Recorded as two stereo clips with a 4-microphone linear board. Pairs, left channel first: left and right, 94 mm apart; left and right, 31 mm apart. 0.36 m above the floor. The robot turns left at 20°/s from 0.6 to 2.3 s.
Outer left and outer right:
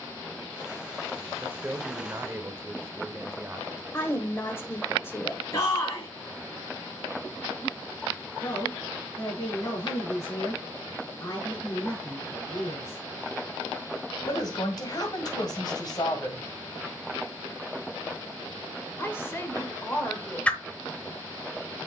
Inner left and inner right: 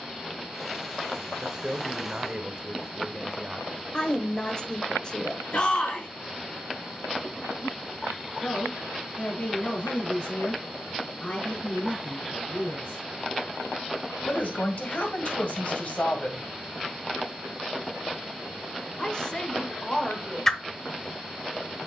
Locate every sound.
1.4 s a man speaking: 20° right (ahead or behind), 1.0 m; by 3.8 s 25° right (ahead or behind), 1.0 m
3.9 s a woman speaking: 25° left (ahead or behind), 1.4 m
5.5 s a shout: 35° left (ahead or behind), 3.5 m
8.4 s a woman speaking: 35° left (ahead or behind), 5 m
14.3 s a woman speaking: 45° left (ahead or behind), 2.0 m
19.0 s a woman speaking: 25° left (ahead or behind), 1.5 m
20.5 s a whoosh: 15° left (ahead or behind), 0.8 m